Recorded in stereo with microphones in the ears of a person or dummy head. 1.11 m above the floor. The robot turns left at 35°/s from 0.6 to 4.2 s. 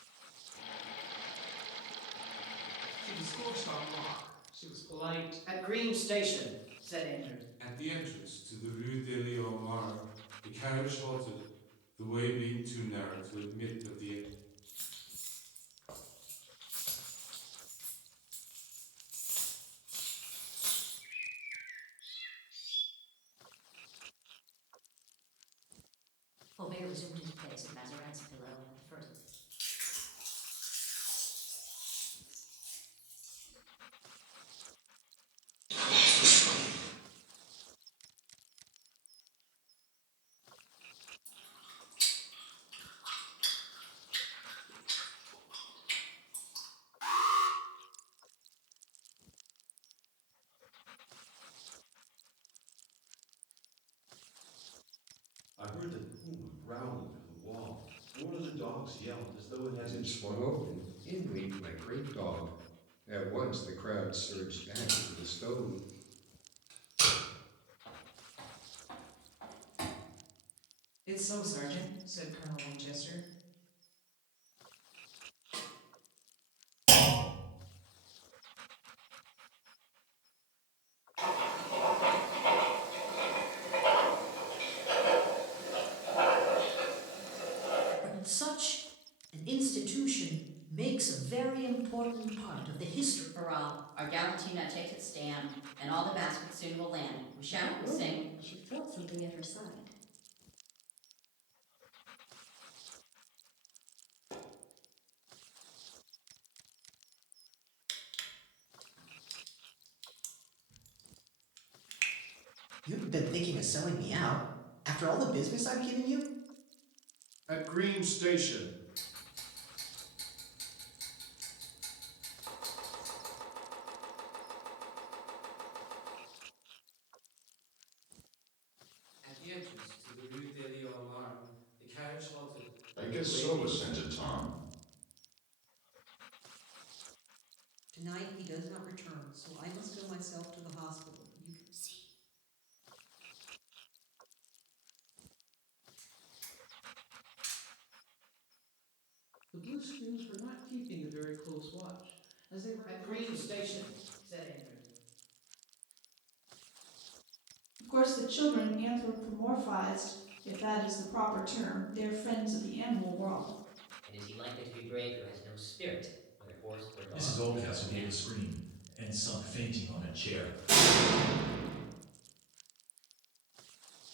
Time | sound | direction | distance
3.0 | a woman speaking | 75° left | 0.7 m
5.5 | a man speaking | centre (ahead or behind) | 1.6 m
7.6 | a man speaking | 35° left (ahead or behind) | 1.0 m
14.2 | keys jangling | 5° left (ahead or behind) | 0.6 m
21.0 | a bird | 60° left (ahead or behind) | 1.0 m
26.6 | a woman speaking | 5° left (ahead or behind) | 0.8 m
29.1 | chewing | 60° left (ahead or behind) | 1.0 m
35.7 | a sneeze | 55° right (ahead or behind) | 1.0 m
41.2 | chewing | 25° left (ahead or behind) | 1.9 m
47.0 | an alarm | 70° left (ahead or behind) | 1.0 m
55.6 | a man speaking | 35° left (ahead or behind) | 1.7 m
59.8 | a man speaking | 10° left (ahead or behind) | 0.9 m
64.8 | tape being pulled | 40° right (ahead or behind) | 1.3 m
67.8 | footsteps | 20° left (ahead or behind) | 1.2 m
71.1 | a woman speaking | 75° left (ahead or behind) | 1.5 m
72.6 | a finger snap | 10° left (ahead or behind) | 1.6 m
75.5 | a snare drum | 45° right (ahead or behind) | 1.1 m
76.9 | a clunk | 40° right (ahead or behind) | 0.8 m
81.2 | writing | 25° left (ahead or behind) | 1.6 m
88.0 | a man speaking | 5° right (ahead or behind) | 0.6 m
93.3 | a woman speaking | 65° right (ahead or behind) | 1.3 m
97.5 | a woman speaking | 45° left (ahead or behind) | 0.7 m
104.3 | a splash | 20° left (ahead or behind) | 0.9 m
107.9 | crushing | 55° right (ahead or behind) | 0.6 m
112.9 | a man speaking | 20° right (ahead or behind) | 0.6 m
117.5 | a man speaking | 70° right (ahead or behind) | 1.1 m
119.0 | ticking | 50° left (ahead or behind) | 1.5 m
122.5 | chopping | 85° right | 1.0 m
129.2 | a man speaking | 70° left (ahead or behind) | 1.2 m
133.0 | a man speaking | 45° left (ahead or behind) | 1.6 m
137.9 | a woman speaking | 45° right (ahead or behind) | 0.8 m
141.7 | whispering | 40° right (ahead or behind) | 0.8 m
146.0 | a camera shutter | 15° right (ahead or behind) | 1.8 m
149.5 | a woman speaking | 50° left (ahead or behind) | 0.5 m
152.9 | a man speaking | 5° left (ahead or behind) | 1.0 m
157.8 | a woman speaking | 40° left (ahead or behind) | 1.0 m
164.1 | a man speaking | centre (ahead or behind) | 1.9 m
167.1 | a man speaking | 50° left (ahead or behind) | 0.9 m
170.7 | a door slam | 40° right (ahead or behind) | 0.8 m